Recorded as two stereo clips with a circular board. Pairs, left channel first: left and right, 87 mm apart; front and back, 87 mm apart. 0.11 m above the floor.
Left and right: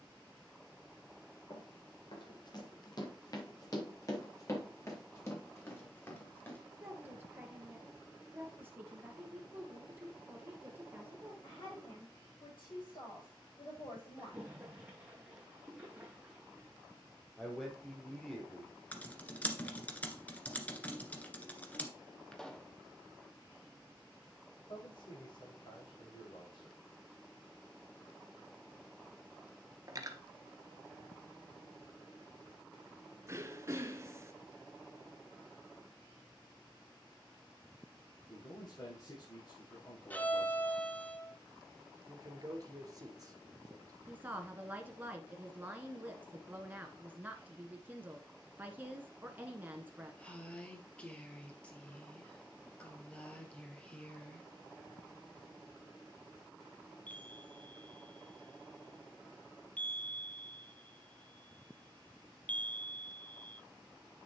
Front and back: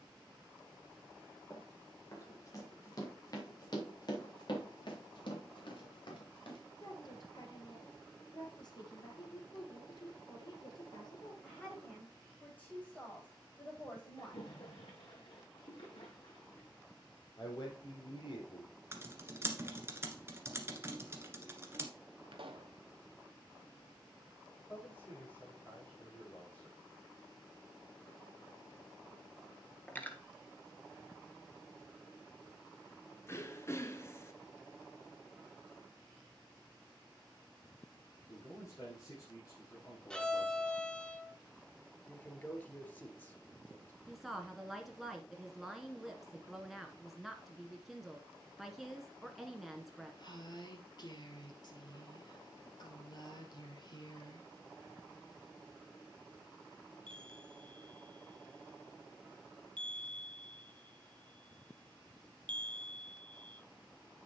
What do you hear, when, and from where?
1.5 s running footsteps: 60° left, 4 m; by 6.6 s 20° left, 4.5 m
6.8 s a woman speaking: 25° right, 2.5 m
11.4 s a woman speaking: 70° left, 7 m
14.2 s a splash: 15° right, 2.5 m
17.4 s a man speaking: 5° left, 3.5 m
18.9 s typing on a keyboard: 145° left, 1.5 m
22.3 s a pop: 175° left, 0.9 m
24.7 s a man speaking: 65° left, 6.5 m
29.9 s cutlery clinking: 65° right, 1.2 m
33.3 s throat clearing: 45° right, 0.9 m
38.3 s a man speaking: 50° left, 5 m
40.1 s a violin: 60° left, 1.1 m
42.1 s a man speaking: 65° right, 2.5 m
44.1 s a woman speaking: 95° right, 1.1 m
50.2 s a woman speaking: 15° left, 2 m
57.1 s a chime: 160° left, 0.5 m